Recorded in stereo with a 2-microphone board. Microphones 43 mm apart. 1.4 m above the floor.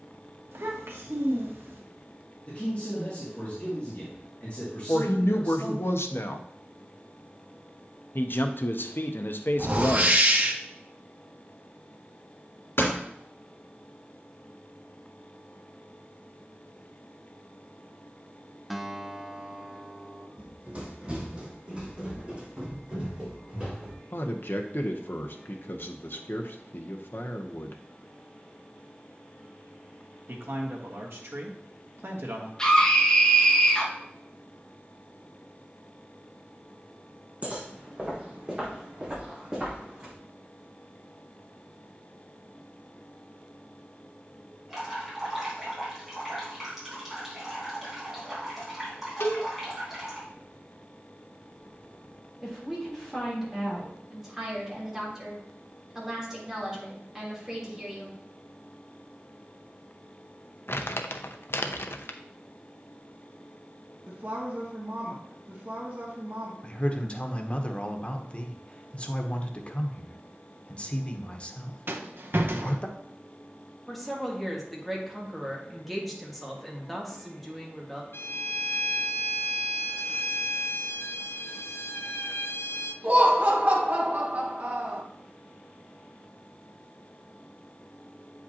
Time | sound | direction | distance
0.5 | a child speaking | 75° right (ahead or behind) | 1.4 m
2.5 | a man speaking | 30° left (ahead or behind) | 2 m
4.9 | a woman speaking | 75° left (ahead or behind) | 0.7 m
8.2 | a man speaking | 55° left (ahead or behind) | 0.5 m
9.6 | a whoosh | 40° right (ahead or behind) | 0.9 m
12.8 | a door slam | 75° left (ahead or behind) | 2.5 m
18.7 | a guitar | 5° right (ahead or behind) | 0.6 m
20.4 | running footsteps | 35° right (ahead or behind) | 2.5 m
24.1 | a man speaking | 55° left (ahead or behind) | 0.8 m
30.3 | a man speaking | 75° right (ahead or behind) | 1.4 m
32.6 | a scream | 15° left (ahead or behind) | 1.6 m
37.4 | footsteps | 40° right (ahead or behind) | 4 m
44.7 | dripping | 5° right (ahead or behind) | 3.5 m
49.2 | a cowbell | 80° left | 1.2 m
52.4 | a woman speaking | centre (ahead or behind) | 3.5 m
54.1 | a woman speaking | 10° right (ahead or behind) | 3 m
60.7 | crumpling | 65° left (ahead or behind) | 0.5 m
64.1 | a woman speaking | 45° right (ahead or behind) | 1.9 m
66.6 | a man speaking | 30° left (ahead or behind) | 0.8 m
71.9 | a rattle | 60° right (ahead or behind) | 0.7 m
73.9 | a woman speaking | centre (ahead or behind) | 1.6 m
78.1 | a violin | 75° left (ahead or behind) | 0.5 m
83.0 | laughter | 45° right (ahead or behind) | 1.4 m